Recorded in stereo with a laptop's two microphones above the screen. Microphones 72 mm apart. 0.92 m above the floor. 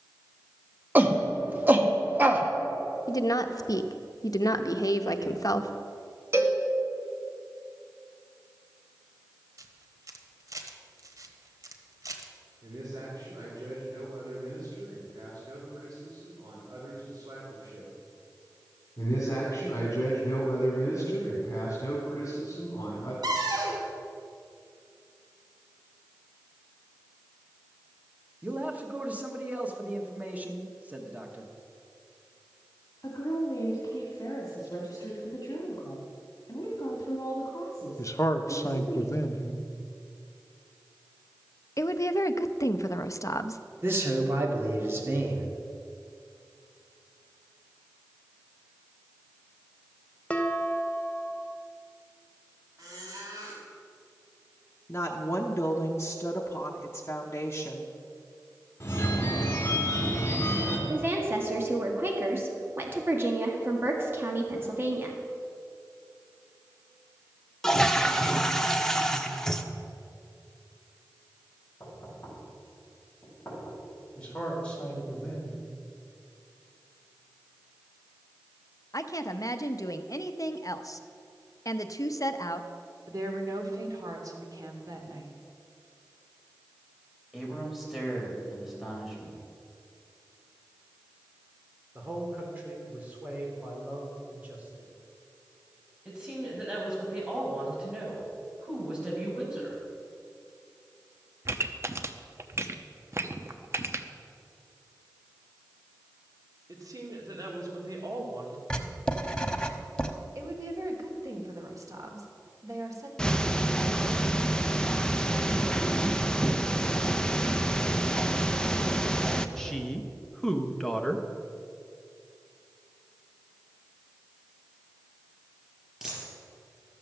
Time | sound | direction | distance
0.9 | a shout | 25° right (ahead or behind) | 1.6 m
3.1 | a woman speaking | 55° left (ahead or behind) | 0.7 m
6.3 | a cowbell | 40° right (ahead or behind) | 2 m
9.6 | a camera shutter | 50° right (ahead or behind) | 1.3 m
12.6 | a man speaking | 60° right (ahead or behind) | 3.5 m
19.0 | a man speaking | 50° left (ahead or behind) | 3.5 m
23.2 | a cupboard door | 70° right (ahead or behind) | 2.5 m
28.4 | a man speaking | 20° right (ahead or behind) | 1.2 m
33.0 | a woman speaking | 55° left (ahead or behind) | 2 m
38.0 | a man speaking | 45° left (ahead or behind) | 0.8 m
41.8 | a woman speaking | 45° left (ahead or behind) | 0.6 m
43.8 | a man speaking | 35° right (ahead or behind) | 2 m
50.3 | dishes clattering | 20° left (ahead or behind) | 0.9 m
52.8 | a squeak | 55° right (ahead or behind) | 3.5 m
54.9 | a woman speaking | 35° left (ahead or behind) | 0.8 m
58.8 | a phone ringing | 40° left (ahead or behind) | 1.8 m
60.9 | a woman speaking | 30° right (ahead or behind) | 1.8 m
67.6 | a toilet flushing | 10° left (ahead or behind) | 0.8 m
71.8 | knocking | 20° left (ahead or behind) | 5.5 m
74.2 | a man speaking | 15° left (ahead or behind) | 3.5 m
78.9 | a woman speaking | 55° left (ahead or behind) | 0.8 m
83.1 | a woman speaking | 55° right (ahead or behind) | 2 m
87.3 | a man speaking | centre (ahead or behind) | 4 m
92.0 | a man speaking | 20° right (ahead or behind) | 3.5 m
96.0 | a woman speaking | 10° right (ahead or behind) | 5.5 m
101.5 | a pop | 40° right (ahead or behind) | 0.8 m
106.7 | a woman speaking | 55° right (ahead or behind) | 2.5 m
108.7 | writing | 10° left (ahead or behind) | 0.8 m
110.3 | a woman speaking | 50° right (ahead or behind) | 1.6 m
113.2 | ticking | 10° left (ahead or behind) | 0.5 m
119.6 | a woman speaking | 10° left (ahead or behind) | 1.2 m
126.0 | a dropped coin | 5° right (ahead or behind) | 4.5 m